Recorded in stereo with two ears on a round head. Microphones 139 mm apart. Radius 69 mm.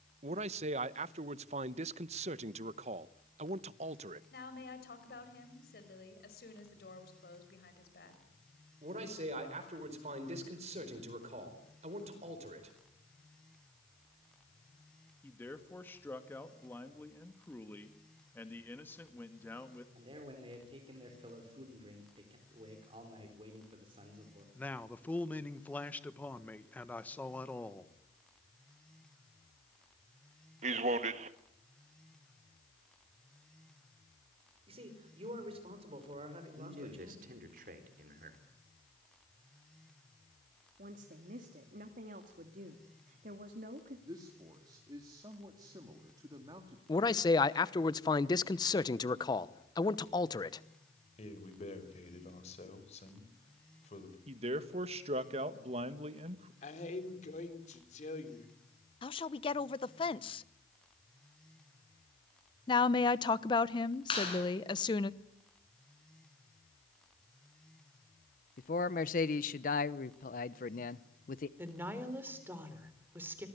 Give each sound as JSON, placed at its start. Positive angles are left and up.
{"t": 0.2, "sound": "a man speaking", "side_deg": -45, "distance_m": 0.8}
{"t": 4.3, "sound": "a woman speaking", "side_deg": 70, "distance_m": 5.0}
{"t": 8.8, "sound": "a man speaking", "side_deg": -45, "distance_m": 4.5}
{"t": 15.2, "sound": "a man speaking", "side_deg": 15, "distance_m": 2.0}
{"t": 19.9, "sound": "a man speaking", "side_deg": -35, "distance_m": 4.5}
{"t": 24.6, "sound": "a man speaking", "side_deg": 10, "distance_m": 1.3}
{"t": 30.6, "sound": "a man speaking", "side_deg": -45, "distance_m": 1.6}
{"t": 34.7, "sound": "a man speaking", "side_deg": -40, "distance_m": 6.0}
{"t": 36.6, "sound": "a man speaking", "side_deg": -60, "distance_m": 4.5}
{"t": 40.8, "sound": "a woman speaking", "side_deg": -55, "distance_m": 2.5}
{"t": 44.1, "sound": "a man speaking", "side_deg": -25, "distance_m": 2.5}
{"t": 46.9, "sound": "a man speaking", "side_deg": 25, "distance_m": 0.9}
{"t": 51.2, "sound": "a man speaking", "side_deg": 45, "distance_m": 4.5}
{"t": 54.3, "sound": "a man speaking", "side_deg": -40, "distance_m": 1.8}
{"t": 56.6, "sound": "a man speaking", "side_deg": 50, "distance_m": 3.5}
{"t": 59.0, "sound": "a woman speaking", "side_deg": 35, "distance_m": 0.8}
{"t": 62.7, "sound": "a woman speaking", "side_deg": 30, "distance_m": 0.9}
{"t": 64.1, "sound": "a clap", "side_deg": 35, "distance_m": 9.5}
{"t": 68.6, "sound": "a man speaking", "side_deg": 55, "distance_m": 1.1}
{"t": 71.6, "sound": "a woman speaking", "side_deg": -15, "distance_m": 3.5}